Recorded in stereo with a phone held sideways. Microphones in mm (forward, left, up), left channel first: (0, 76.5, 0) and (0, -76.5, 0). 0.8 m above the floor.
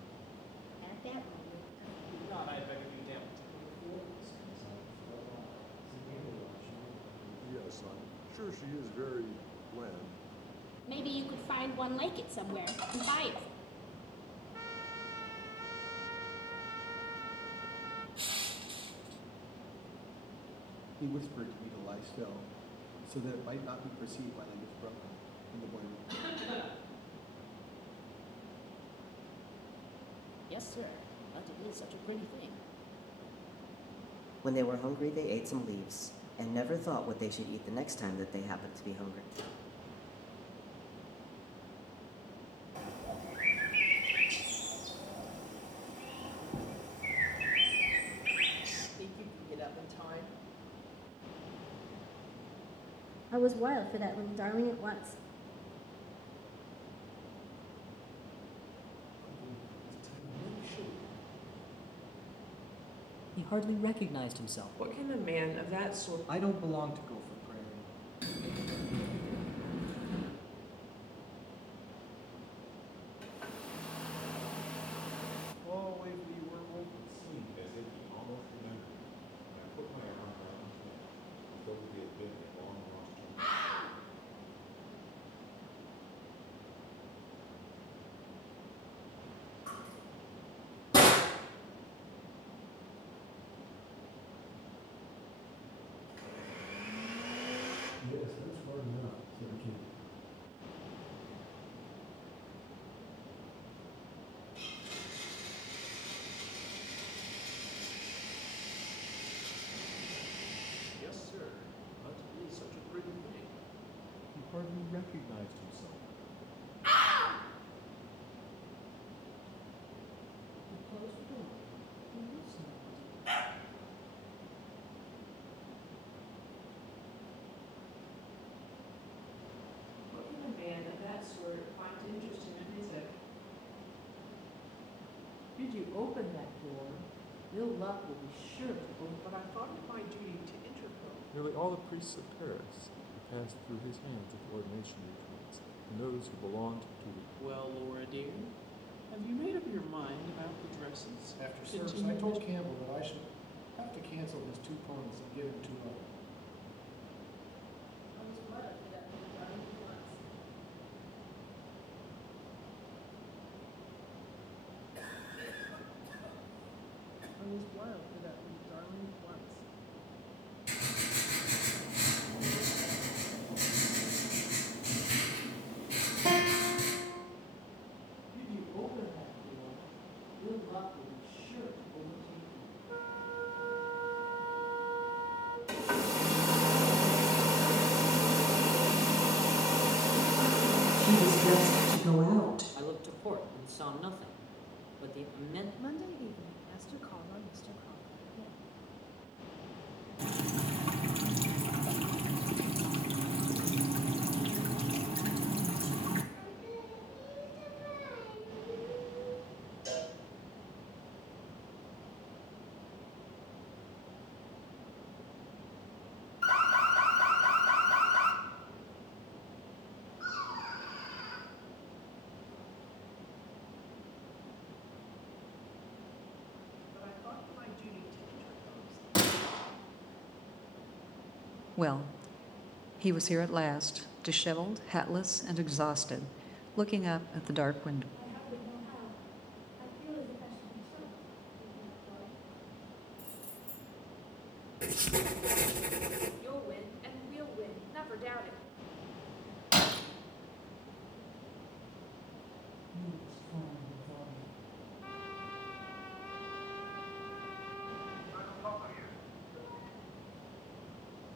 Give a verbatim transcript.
At that moment, no, I beg of you, damn. Yes, I'm sure she is very bland. Maybe you could find one like it somewhere and buy it. He whispered to me to lie still, so that it might not be perceived my leg is broken in the morning. Yes, sir, but it is such a pretty thing. When they were hungry, they ate some leaves, and never thought what they should eat the next time that they happened to be hungry. Think you can get up in time? I was wild for that little darling at once. He hardly recognized himself. What can a man of that sort... I don't belong to Gopher Prairie. Oh, wait, we were both seeing as if he almost remembered. When I put my arm around him, I thought we had been a long lost journey. Yes, that's hard enough, said the king. Yes, sir, but it is such a pretty thing. He hardly recognized himself. Ah! He closed the door and listened. Man of that sort finds interest in music. Did you open that door? Ill luck will be sure to open. But I thought it my duty to interpose. Nearly all the priests of Paris passed through his hands at the ordination retreats, and those who belonged to the... Well, Laura dear, have you made up your mind about the dresses? After service, I told Campbell that I should have to cancel his two ponies and give him two others. I was glad for that little darling at once. I was wild for that little darling at once. Did you open that door? Ill luck will be sure to overtake you. He was dressed to go out. I looked to port and saw nothing, but the immense... Monday evening. Esther called on Mister Crawford Well, he was here at last, disheveled, hatless, and exhausted, looking up at the dark window. I hardly know how. I feel as if I should be choked. You'll win, and we'll win. Never doubt it. He was trying to tell me. There's a problem here.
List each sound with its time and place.
0.8 s a woman speaking: 30° left (ahead or behind), 1.6 m; by 1.9 s 65° left (ahead or behind), 2.5 m
2.1 s a man speaking: 30° left (ahead or behind), 2.5 m
3.5 s a man speaking: 35° left (ahead or behind), 3.5 m
7.4 s a man speaking: 25° right (ahead or behind), 0.7 m
10.9 s a woman speaking: 40° left (ahead or behind), 0.8 m
12.5 s crumpling: 35° right (ahead or behind), 1.4 m
14.5 s a trumpet: 20° right (ahead or behind), 0.5 m
18.2 s crushing: 40° right (ahead or behind), 0.5 m
21.0 s a man speaking: 35° right (ahead or behind), 0.9 m
26.1 s a cough: 30° right (ahead or behind), 6 m
30.5 s a man speaking: 40° left (ahead or behind), 0.8 m
34.4 s a man speaking: 20° left (ahead or behind), 0.9 m
39.3 s a microwave: 45° left (ahead or behind), 2 m
42.8 s a bird: 60° right (ahead or behind), 1.4 m
49.0 s a woman speaking: 20° right (ahead or behind), 2.5 m
53.3 s a woman speaking: 15° right (ahead or behind), 0.9 m
59.2 s a man speaking: 15° left (ahead or behind), 3 m
63.4 s a man speaking: 35° left (ahead or behind), 0.7 m
64.8 s a woman speaking: 70° right (ahead or behind), 1.4 m
66.3 s a man speaking: 5° right (ahead or behind), 1.2 m
68.2 s a bell: 15° right (ahead or behind), 4 m
73.2 s a hair dryer: 5° left (ahead or behind), 0.5 m
75.6 s a man speaking: 15° left (ahead or behind), 1.1 m
77.0 s a man speaking: 60° left (ahead or behind), 2.0 m
83.4 s a scream: 30° left (ahead or behind), 2 m
89.7 s crushing: 25° left (ahead or behind), 6 m
96.1 s a blender: 15° right (ahead or behind), 4 m
98.0 s a man speaking: 65° left (ahead or behind), 5.5 m
104.5 s a blender: 50° left (ahead or behind), 4.5 m
111.0 s a man speaking: 5° left (ahead or behind), 2 m
114.3 s a man speaking: 10° left (ahead or behind), 0.7 m
116.8 s a scream: 10° right (ahead or behind), 4 m
120.7 s a woman speaking: 40° right (ahead or behind), 6 m
123.2 s a dog barking: 50° right (ahead or behind), 2 m
130.1 s a woman speaking: 55° left (ahead or behind), 7.5 m
135.6 s a woman speaking: 5° right (ahead or behind), 1.4 m
139.2 s a woman speaking: 40° right (ahead or behind), 2.5 m
141.3 s a man speaking: 35° left (ahead or behind), 0.6 m
147.4 s a woman speaking: 40° right (ahead or behind), 1.2 m
151.4 s a man speaking: 50° right (ahead or behind), 2.5 m
158.1 s a woman speaking: 35° left (ahead or behind), 6 m
164.9 s a cough: 15° right (ahead or behind), 4 m
167.4 s a woman speaking: 25° right (ahead or behind), 0.9 m
170.7 s writing: 50° left (ahead or behind), 6 m
176.2 s a guitar: 30° right (ahead or behind), 3 m
178.3 s a woman speaking: 30° left (ahead or behind), 5 m
182.9 s a flute: 30° right (ahead or behind), 0.5 m
185.7 s a hair dryer: 20° right (ahead or behind), 1.2 m
191.0 s a woman speaking: 35° right (ahead or behind), 7.5 m
192.8 s a man speaking: 50° right (ahead or behind), 1.2 m
195.8 s a woman speaking: 25° left (ahead or behind), 1.0 m
200.2 s dripping: 40° right (ahead or behind), 0.8 m
206.3 s singing: centre (ahead or behind), 3 m
209.8 s a cowbell: 20° right (ahead or behind), 6 m
216.4 s an alarm: 50° right (ahead or behind), 2.0 m
220.2 s laughter: 20° left (ahead or behind), 1.9 m
226.9 s a woman speaking: centre (ahead or behind), 4.5 m
229.2 s a gunshot: 30° left (ahead or behind), 1.6 m
231.8 s a woman speaking: 5° right (ahead or behind), 0.5 m
238.2 s a woman speaking: 45° right (ahead or behind), 2.5 m
243.2 s keys jangling: 10° left (ahead or behind), 3.5 m
244.8 s writing: 75° right (ahead or behind), 0.9 m
246.4 s a woman speaking: 5° left (ahead or behind), 2.5 m
249.7 s breaking glass: 70° right (ahead or behind), 1.7 m
252.9 s a woman speaking: 50° right (ahead or behind), 2.5 m
255.0 s a trumpet: 10° left (ahead or behind), 1.6 m
258.3 s a man speaking: 5° left (ahead or behind), 5 m